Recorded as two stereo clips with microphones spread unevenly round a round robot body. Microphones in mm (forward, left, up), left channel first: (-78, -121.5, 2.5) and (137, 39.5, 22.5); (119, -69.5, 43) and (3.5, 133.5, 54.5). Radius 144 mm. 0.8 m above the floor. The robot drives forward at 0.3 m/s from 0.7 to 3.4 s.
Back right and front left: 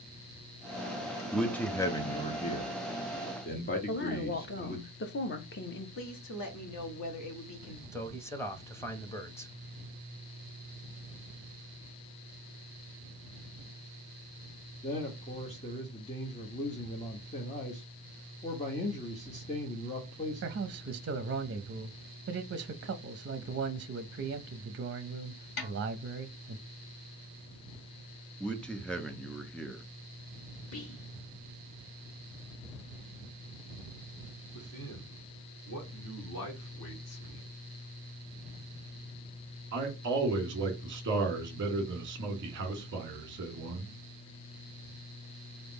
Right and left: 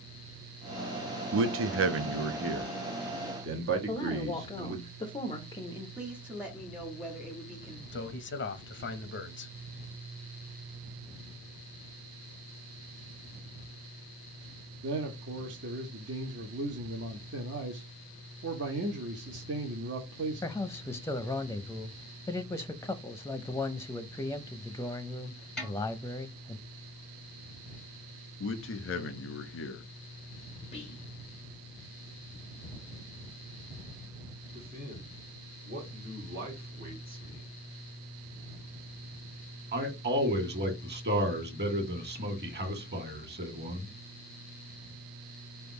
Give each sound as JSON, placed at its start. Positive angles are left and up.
{"t": 1.3, "sound": "a man speaking", "azimuth_deg": 130, "distance_m": 0.6}
{"t": 3.9, "sound": "a woman speaking", "azimuth_deg": -120, "distance_m": 0.9}
{"t": 6.0, "sound": "a woman speaking", "azimuth_deg": -155, "distance_m": 1.2}
{"t": 7.9, "sound": "a man speaking", "azimuth_deg": -70, "distance_m": 0.8}
{"t": 14.8, "sound": "a man speaking", "azimuth_deg": 155, "distance_m": 0.8}
{"t": 20.4, "sound": "a man speaking", "azimuth_deg": 10, "distance_m": 0.5}
{"t": 25.6, "sound": "a snare drum", "azimuth_deg": -150, "distance_m": 2.5}
{"t": 28.4, "sound": "a man speaking", "azimuth_deg": -60, "distance_m": 1.1}
{"t": 30.7, "sound": "whispering", "azimuth_deg": -125, "distance_m": 1.6}
{"t": 34.5, "sound": "a man speaking", "azimuth_deg": 180, "distance_m": 1.7}
{"t": 39.7, "sound": "a man speaking", "azimuth_deg": 85, "distance_m": 1.5}